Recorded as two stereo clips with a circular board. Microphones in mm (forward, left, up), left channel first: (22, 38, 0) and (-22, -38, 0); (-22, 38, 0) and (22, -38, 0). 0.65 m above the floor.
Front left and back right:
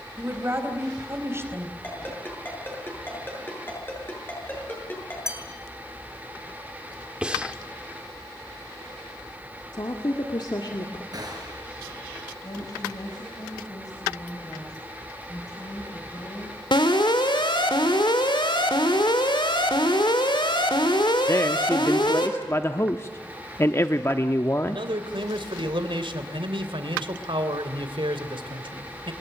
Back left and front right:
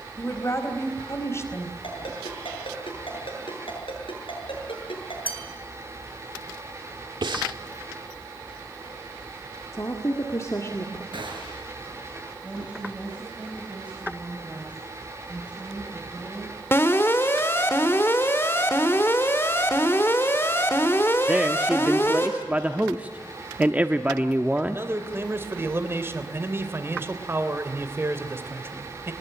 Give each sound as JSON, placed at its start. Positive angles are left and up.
{"t": 0.2, "sound": "a woman speaking", "azimuth_deg": 180, "distance_m": 4.0}
{"t": 1.8, "sound": "a ringtone", "azimuth_deg": 125, "distance_m": 8.0}
{"t": 5.3, "sound": "a bell", "azimuth_deg": 115, "distance_m": 3.5}
{"t": 7.2, "sound": "breathing", "azimuth_deg": -45, "distance_m": 1.4}
{"t": 9.7, "sound": "a woman speaking", "azimuth_deg": 75, "distance_m": 2.0}
{"t": 11.1, "sound": "a gunshot", "azimuth_deg": -80, "distance_m": 5.0}
{"t": 12.4, "sound": "a woman speaking", "azimuth_deg": 15, "distance_m": 4.5}
{"t": 16.7, "sound": "an alarm", "azimuth_deg": 60, "distance_m": 3.0}
{"t": 21.3, "sound": "a man speaking", "azimuth_deg": 10, "distance_m": 0.9}
{"t": 24.6, "sound": "a man speaking", "azimuth_deg": -120, "distance_m": 2.5}